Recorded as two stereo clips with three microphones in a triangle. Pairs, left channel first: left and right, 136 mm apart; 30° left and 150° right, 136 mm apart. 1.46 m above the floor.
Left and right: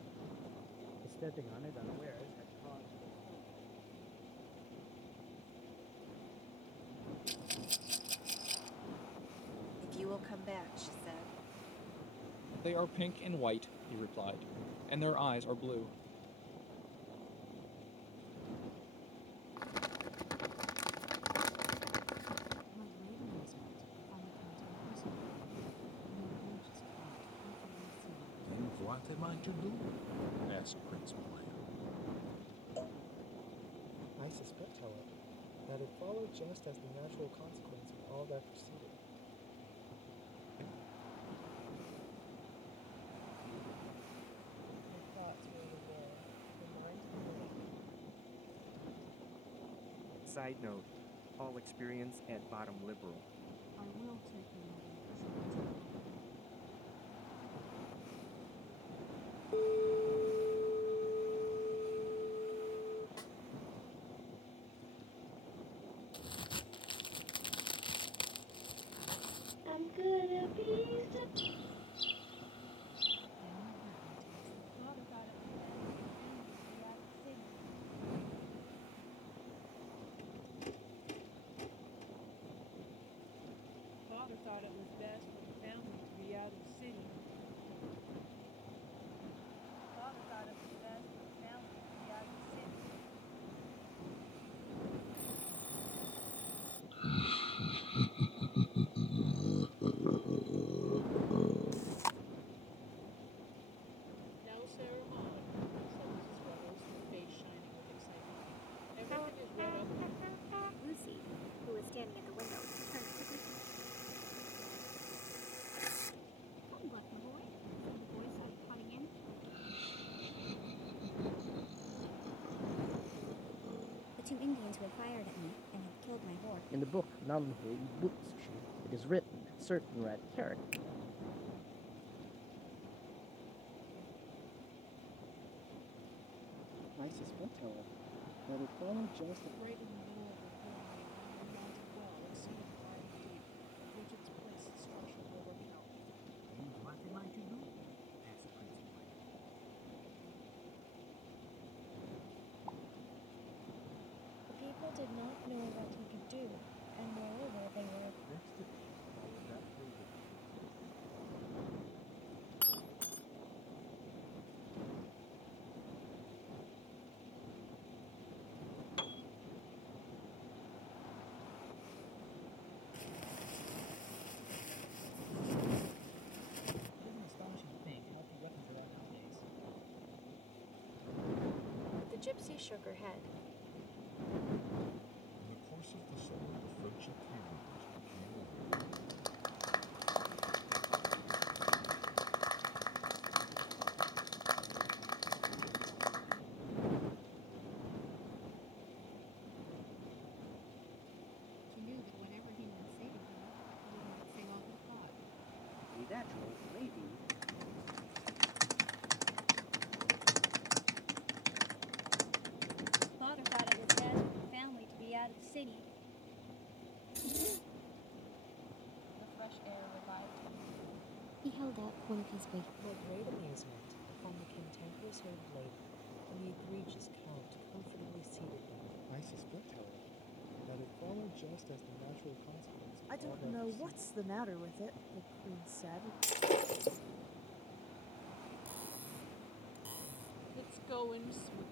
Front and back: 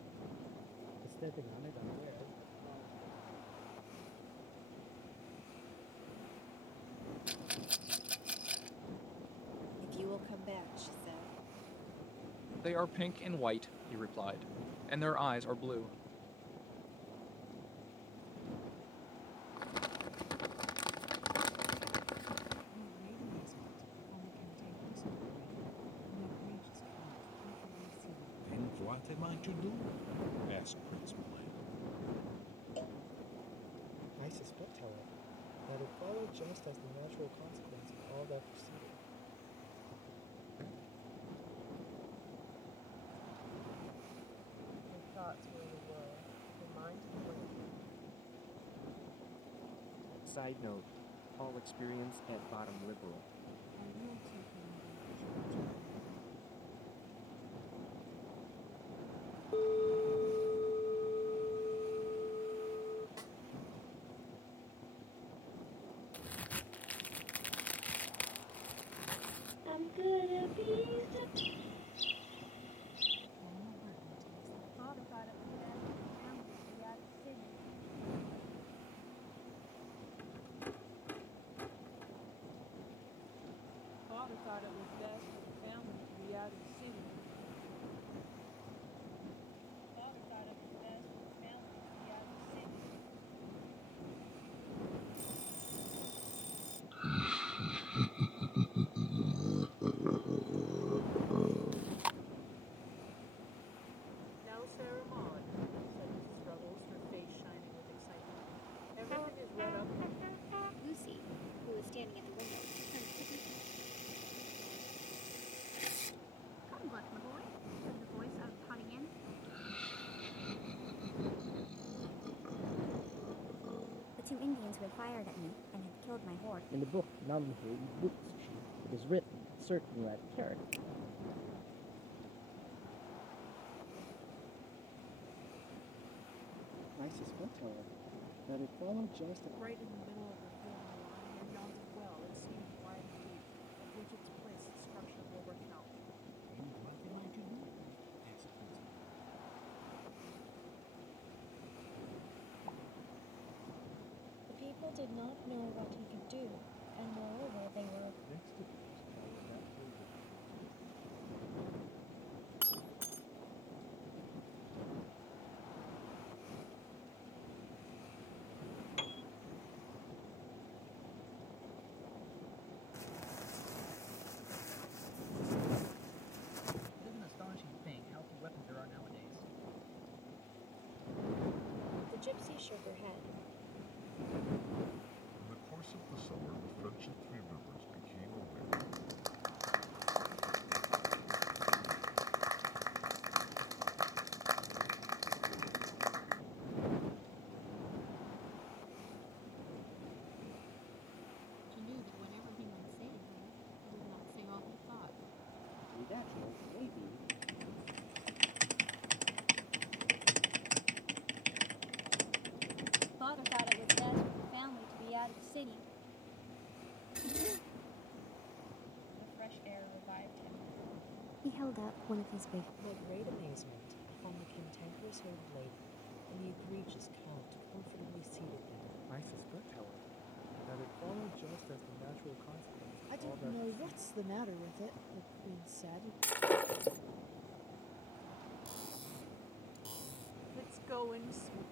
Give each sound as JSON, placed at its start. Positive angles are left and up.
{"t": 1.0, "sound": "a man speaking", "azimuth_deg": -145}
{"t": 7.3, "sound": "a rattle", "azimuth_deg": -70}
{"t": 9.8, "sound": "a woman speaking", "azimuth_deg": -175}
{"t": 12.6, "sound": "a man speaking", "azimuth_deg": 115}
{"t": 19.6, "sound": "crumpling", "azimuth_deg": 55}
{"t": 22.7, "sound": "a woman speaking", "azimuth_deg": 35}
{"t": 28.4, "sound": "a man speaking", "azimuth_deg": 45}
{"t": 32.8, "sound": "a cowbell", "azimuth_deg": 20}
{"t": 34.2, "sound": "a man speaking", "azimuth_deg": -130}
{"t": 40.6, "sound": "a thud", "azimuth_deg": -85}
{"t": 44.9, "sound": "a woman speaking", "azimuth_deg": -90}
{"t": 50.3, "sound": "a man speaking", "azimuth_deg": -20}
{"t": 53.8, "sound": "a woman speaking", "azimuth_deg": -155}
{"t": 59.5, "sound": "a bell", "azimuth_deg": 65}
{"t": 63.2, "sound": "a snare drum", "azimuth_deg": 150}
{"t": 66.1, "sound": "a crack", "azimuth_deg": 100}
{"t": 69.7, "sound": "singing", "azimuth_deg": -120}
{"t": 71.4, "sound": "a bird", "azimuth_deg": 45}
{"t": 73.4, "sound": "a woman speaking", "azimuth_deg": -90}
{"t": 74.8, "sound": "a woman speaking", "azimuth_deg": 95}
{"t": 80.2, "sound": "a rattle", "azimuth_deg": 105}
{"t": 84.1, "sound": "a woman speaking", "azimuth_deg": -100}
{"t": 90.0, "sound": "a woman speaking", "azimuth_deg": 15}
{"t": 95.1, "sound": "an alarm clock", "azimuth_deg": 10}
{"t": 96.9, "sound": "laughter", "azimuth_deg": 130}
{"t": 101.7, "sound": "chewing", "azimuth_deg": 145}
{"t": 104.4, "sound": "a woman speaking", "azimuth_deg": -80}
{"t": 109.1, "sound": "a trumpet", "azimuth_deg": -120}
{"t": 110.8, "sound": "a woman speaking", "azimuth_deg": 15}
{"t": 112.4, "sound": "a buzzer", "azimuth_deg": 20}
{"t": 116.7, "sound": "a woman speaking", "azimuth_deg": 125}
{"t": 119.4, "sound": "laughter", "azimuth_deg": -50}
{"t": 124.2, "sound": "a woman speaking", "azimuth_deg": 105}
{"t": 126.7, "sound": "a man speaking", "azimuth_deg": 180}
{"t": 130.7, "sound": "a finger snap", "azimuth_deg": -170}
{"t": 137.0, "sound": "a man speaking", "azimuth_deg": -125}
{"t": 139.6, "sound": "a woman speaking", "azimuth_deg": -75}
{"t": 146.5, "sound": "a man speaking", "azimuth_deg": -165}
{"t": 152.7, "sound": "a pop", "azimuth_deg": 5}
{"t": 154.5, "sound": "a woman speaking", "azimuth_deg": -115}
{"t": 158.2, "sound": "a man speaking", "azimuth_deg": 30}
{"t": 162.6, "sound": "breaking glass", "azimuth_deg": 155}
{"t": 169.0, "sound": "a piano", "azimuth_deg": 45}
{"t": 172.9, "sound": "crumpling", "azimuth_deg": 95}
{"t": 177.0, "sound": "a man speaking", "azimuth_deg": -70}
{"t": 182.0, "sound": "a woman speaking", "azimuth_deg": 180}
{"t": 185.4, "sound": "a man speaking", "azimuth_deg": 110}
{"t": 188.7, "sound": "a clap", "azimuth_deg": 150}
{"t": 201.7, "sound": "a woman speaking", "azimuth_deg": -105}
{"t": 205.9, "sound": "a man speaking", "azimuth_deg": 0}
{"t": 207.3, "sound": "writing", "azimuth_deg": -155}
{"t": 213.2, "sound": "a woman speaking", "azimuth_deg": -100}
{"t": 217.0, "sound": "a zipper", "azimuth_deg": 130}
{"t": 219.2, "sound": "a woman speaking", "azimuth_deg": 45}
{"t": 221.4, "sound": "a woman speaking", "azimuth_deg": -40}
{"t": 222.8, "sound": "a woman speaking", "azimuth_deg": 55}
{"t": 229.1, "sound": "a man speaking", "azimuth_deg": 105}
{"t": 233.1, "sound": "a woman speaking", "azimuth_deg": -165}
{"t": 236.2, "sound": "breaking glass", "azimuth_deg": 105}
{"t": 238.7, "sound": "cutlery clinking", "azimuth_deg": -15}
{"t": 240.6, "sound": "a woman speaking", "azimuth_deg": 140}